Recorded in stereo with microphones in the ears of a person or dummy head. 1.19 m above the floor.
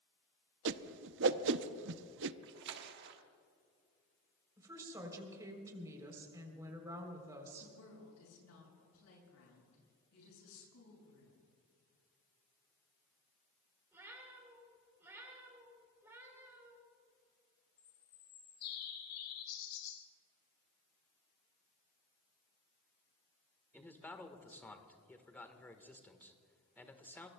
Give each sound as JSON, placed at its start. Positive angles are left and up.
{"t": 0.7, "sound": "a whoosh", "side_deg": -65, "distance_m": 0.7}
{"t": 2.4, "sound": "a splash", "side_deg": -65, "distance_m": 1.2}
{"t": 4.6, "sound": "a woman speaking", "side_deg": -15, "distance_m": 3.5}
{"t": 7.6, "sound": "a woman speaking", "side_deg": 85, "distance_m": 6.5}
{"t": 13.9, "sound": "a cat meowing", "side_deg": -10, "distance_m": 4.0}
{"t": 17.8, "sound": "a bird", "side_deg": 90, "distance_m": 1.8}
{"t": 23.7, "sound": "a man speaking", "side_deg": 10, "distance_m": 1.4}